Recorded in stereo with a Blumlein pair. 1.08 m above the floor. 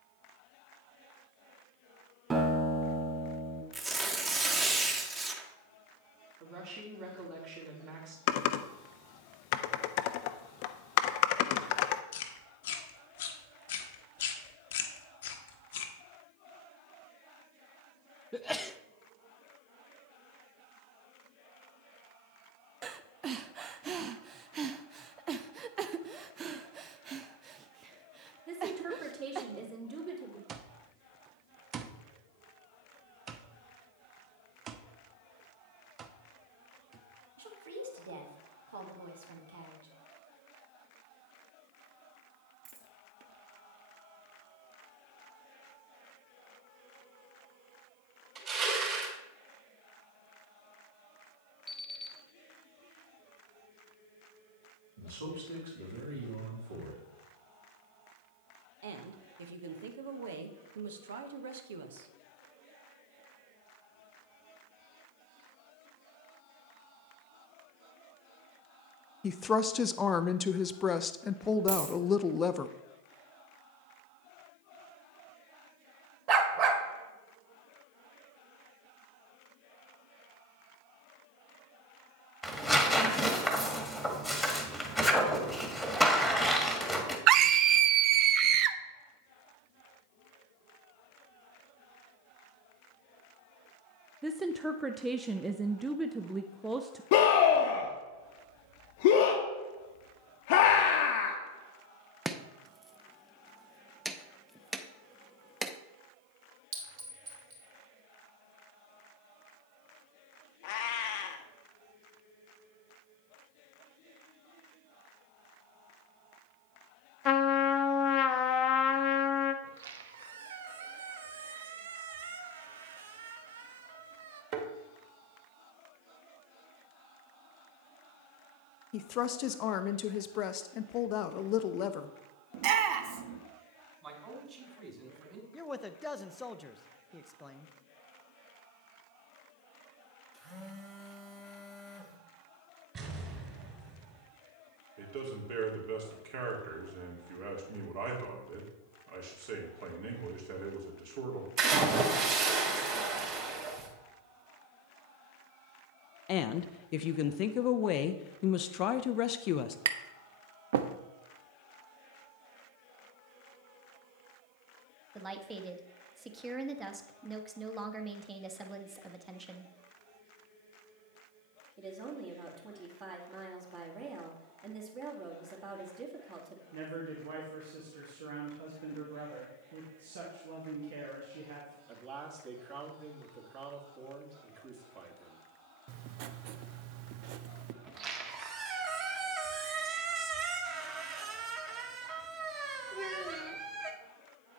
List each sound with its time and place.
2.3 s a guitar: 15° right, 2.5 m
3.7 s tearing paper: 15° right, 1.5 m
6.4 s a woman speaking: 40° right, 2.5 m
8.3 s typing on a keyboard: 45° left, 0.5 m
12.1 s chewing: 55° left, 1.0 m
18.3 s a sneeze: straight ahead, 0.5 m
22.8 s breathing: 25° right, 0.6 m
28.5 s a woman speaking: 35° right, 3 m
30.5 s an alarm clock: 25° right, 0.8 m
37.4 s a woman speaking: 70° right, 1.7 m
42.6 s a dropped coin: 25° right, 2.5 m
48.4 s crushing: 25° right, 3 m
51.7 s an alarm clock: 10° right, 1.4 m
55.0 s a man speaking: 65° right, 3 m
58.8 s a woman speaking: 65° right, 1.0 m
69.2 s a woman speaking: 20° left, 0.6 m
71.7 s a dropped coin: 70° right, 2.5 m
76.3 s a dog barking: 40° right, 1.8 m
82.4 s tearing paper: straight ahead, 1.7 m
87.3 s a scream: 35° right, 0.6 m
94.2 s a woman speaking: 10° right, 0.6 m
97.1 s a scream: 50° left, 0.9 m
102.2 s chopping: 5° right, 0.7 m
106.7 s a clink: 50° right, 3.5 m
110.6 s a cat meowing: 45° left, 0.9 m
117.2 s a trumpet: 35° left, 0.9 m
119.6 s a squeak: 65° right, 0.7 m
124.5 s a thud: 35° right, 2 m
128.9 s a woman speaking: 40° left, 0.7 m
132.5 s a shout: 45° right, 1.1 m
134.0 s a man speaking: 25° right, 3.5 m
135.5 s a man speaking: 10° left, 0.6 m
140.3 s a phone buzzing: 20° right, 1.5 m
142.9 s an explosion: 30° right, 3.5 m
145.0 s a man speaking: 50° right, 2.5 m
151.6 s a splash: 35° right, 2.5 m
156.3 s a woman speaking: 40° left, 0.5 m
159.8 s tapping: 60° right, 0.5 m
165.2 s a woman speaking: 15° right, 1.2 m
171.8 s a woman speaking: 35° right, 2 m
176.7 s a man speaking: 60° right, 1.9 m
181.9 s a man speaking: 35° right, 2 m
185.9 s writing: 45° right, 0.6 m
187.8 s a squeak: 30° right, 1.4 m
192.9 s a child speaking: 10° right, 0.8 m